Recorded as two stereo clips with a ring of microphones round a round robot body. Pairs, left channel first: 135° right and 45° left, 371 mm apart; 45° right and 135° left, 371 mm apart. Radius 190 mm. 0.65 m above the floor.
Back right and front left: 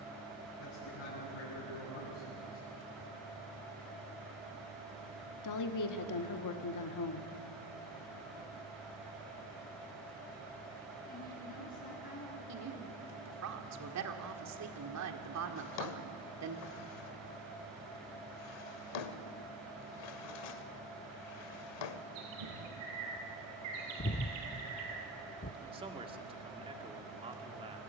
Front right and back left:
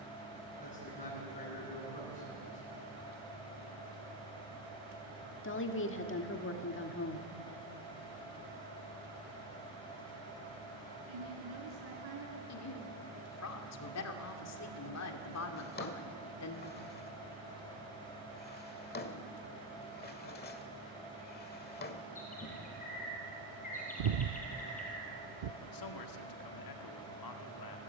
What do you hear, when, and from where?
0.6 s a man speaking: 115° right, 7.5 m
5.4 s a woman speaking: 100° right, 1.3 m
11.1 s a woman speaking: 155° left, 9 m
12.5 s a woman speaking: straight ahead, 2 m
15.6 s a drawer: 110° right, 1.0 m
22.1 s a bird: 25° left, 5 m
24.0 s breathing: 155° left, 0.6 m
25.6 s a man speaking: 30° right, 2.0 m